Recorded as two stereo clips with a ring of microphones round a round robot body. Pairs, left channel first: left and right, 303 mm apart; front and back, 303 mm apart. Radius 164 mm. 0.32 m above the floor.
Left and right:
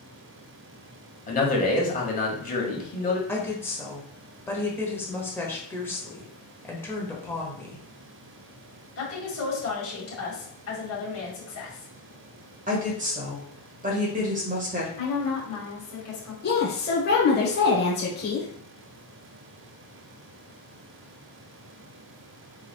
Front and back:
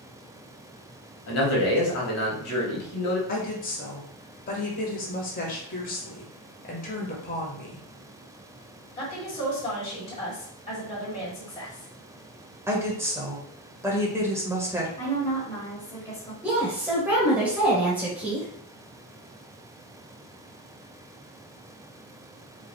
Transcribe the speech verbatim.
Another day, as Avenant journeyed, he noted... I did so, but he bit his mustache fiercely and turned upon me. Nothing is so astonishing to us as another man's success. I did so, but he bit his mustache... I know not, Miles, said Gaston. Yes, so grandmother said, answered Keith.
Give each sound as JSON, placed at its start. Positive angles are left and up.
{"t": 1.3, "sound": "a man speaking", "azimuth_deg": 30, "distance_m": 1.4}
{"t": 3.3, "sound": "a woman speaking", "azimuth_deg": 15, "distance_m": 1.1}
{"t": 9.0, "sound": "a woman speaking", "azimuth_deg": 65, "distance_m": 1.8}
{"t": 12.7, "sound": "a woman speaking", "azimuth_deg": -110, "distance_m": 1.1}
{"t": 15.0, "sound": "a woman speaking", "azimuth_deg": 75, "distance_m": 1.9}
{"t": 16.4, "sound": "a woman speaking", "azimuth_deg": 100, "distance_m": 1.1}